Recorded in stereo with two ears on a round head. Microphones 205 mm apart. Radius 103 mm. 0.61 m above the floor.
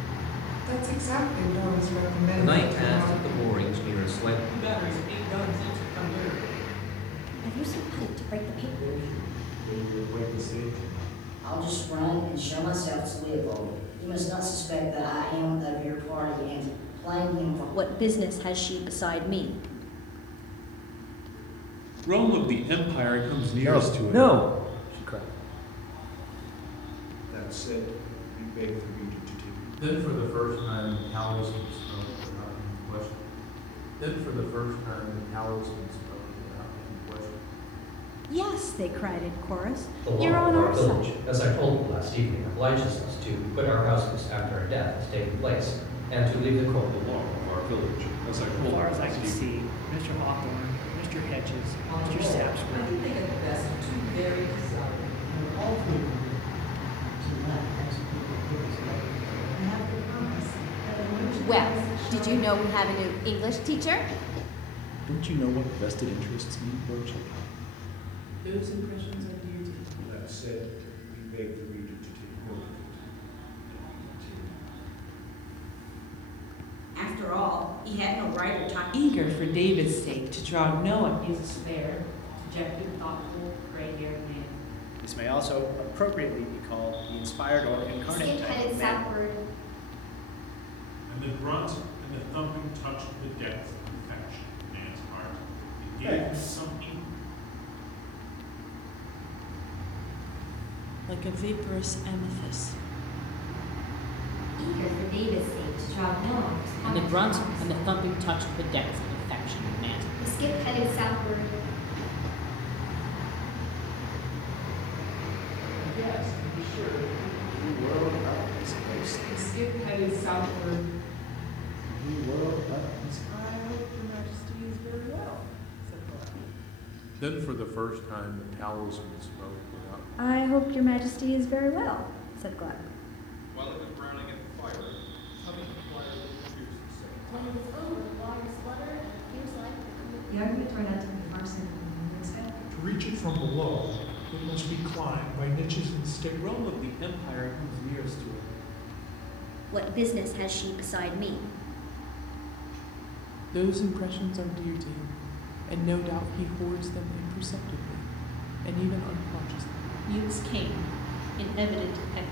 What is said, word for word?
That's exactly what I was recommending. The knight cast at the moorings near a sled. Two batteries of eight guns each have come here. Have you some pipe to break the paper? Wait to see. I'll just run and show myself to Leopold. You must not suspect that I am of your party and blame him for... What business has she beside me? Rome of the Empire comes nearest no, to it. No! She cried. That said, we beg the reader to take. Then for the first time, the cowards can spoke without any question. Then for the first time, the cowards can spoke without any question. Yes, they cried in chorus. You're on our village. side. As I told you last evening, obliges us to quit our houses after our death has taken place, and to leave the court alone of our village. As I told you last evening. As far as I can see, Mister Hawthorne, Mister Hedges, Mister Sapsworth. I think they are the best of two very desirable. And all three of them to let us people I have to promise. Well, did you know we have a new English teacher? Don't you know what vested interests mean, George? Those impressions are dear to you. That said, we beg the reader to take note of it. After all, he had no right or time. Eager for David's sake to draw Noah. He is a spare, dejected, thoughtful, gray-haired man. This may also appropriately be called the inspired or incarnate type of man. And the grunt and the thumping touched the depth of affection in man's heart. It gave him something. Like a vaporous amethyst. Eager for David's sake to draw Noah. And the grunt and the thumping touched the depth of affection in man. The skip headed southward. Yes, to be sure. The world up is close. The skip headed southward. The world up is I hope your majesty is very well, said Laura. Then for the first time the talisman spoke. I hope your majesty is very well, said Gluck. While it was browning at the fire, Tubby inquired with the fierce and when it was over, the water spluttered and the fierce light became... The argument turned out to be far simpler than we expected. To reach it from below, it must be climbed by niches and sticks. The realm of the Empire comes nearest to it. What business has she beside me? Those impressions are dear to him, and no doubt he hoards them imperceptibly, and even unconsciously. Mutes came, in evident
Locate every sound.
0.7 s a woman speaking: 30° right (ahead or behind), 3 m
2.4 s a man speaking: 45° left (ahead or behind), 1.4 m
4.5 s a man speaking: 35° right (ahead or behind), 2.5 m
7.4 s a woman speaking: centre (ahead or behind), 1.2 m
8.8 s a man speaking: 30° right (ahead or behind), 4 m
11.4 s a man speaking: 30° right (ahead or behind), 4.5 m
17.7 s a woman speaking: 20° left (ahead or behind), 0.7 m
22.1 s a man speaking: 45° right (ahead or behind), 0.9 m
23.6 s a man speaking: 10° right (ahead or behind), 0.6 m
27.3 s a man speaking: 60° left (ahead or behind), 1.8 m
29.8 s a man speaking: 15° right (ahead or behind), 3.5 m
34.0 s a man speaking: 15° right (ahead or behind), 2 m
38.3 s a woman speaking: centre (ahead or behind), 0.6 m
40.0 s a man speaking: 30° right (ahead or behind), 3 m
46.9 s a man speaking: 40° right (ahead or behind), 1.6 m
48.6 s a man speaking: 40° right (ahead or behind), 0.9 m
51.9 s a man speaking: 50° right (ahead or behind), 2.5 m
55.3 s a man speaking: 20° right (ahead or behind), 3.5 m
59.5 s a woman speaking: 30° right (ahead or behind), 4 m
61.4 s a woman speaking: 15° left (ahead or behind), 0.6 m
65.1 s a man speaking: 35° left (ahead or behind), 0.8 m
68.4 s a woman speaking: 45° right (ahead or behind), 1.7 m
70.1 s a man speaking: 60° right (ahead or behind), 2.5 m
77.0 s a woman speaking: 55° right (ahead or behind), 1.9 m
78.9 s a woman speaking: 30° left (ahead or behind), 1.1 m
81.2 s a woman speaking: 70° right (ahead or behind), 3.5 m
85.0 s a man speaking: 50° left (ahead or behind), 0.9 m
88.0 s a woman speaking: 65° right (ahead or behind), 2.5 m
91.1 s a man speaking: 65° right (ahead or behind), 2.5 m
96.0 s a man speaking: 25° right (ahead or behind), 3.5 m
101.1 s a woman speaking: 30° left (ahead or behind), 0.6 m
104.6 s a woman speaking: 80° right, 3.5 m
106.8 s a man speaking: 20° right (ahead or behind), 0.7 m
110.2 s a woman speaking: 35° left (ahead or behind), 1.9 m
115.8 s a woman speaking: 25° right (ahead or behind), 1.8 m
117.4 s a man speaking: 55° left (ahead or behind), 1.2 m
119.3 s a woman speaking: 60° right (ahead or behind), 4.5 m
121.9 s a man speaking: 35° right (ahead or behind), 0.9 m
123.3 s a woman speaking: 25° right (ahead or behind), 1.0 m
127.2 s a man speaking: centre (ahead or behind), 0.6 m
130.2 s a woman speaking: 20° left (ahead or behind), 0.6 m
133.5 s a man speaking: 55° left (ahead or behind), 1.1 m
137.3 s a woman speaking: 20° right (ahead or behind), 2.5 m
140.3 s a woman speaking: 75° right (ahead or behind), 3 m
142.7 s a man speaking: 20° left (ahead or behind), 1.6 m
146.4 s a man speaking: 20° left (ahead or behind), 0.9 m
149.7 s a woman speaking: 40° right (ahead or behind), 0.7 m
153.5 s a woman speaking: 20° left (ahead or behind), 0.6 m
160.1 s a woman speaking: 25° right (ahead or behind), 1.1 m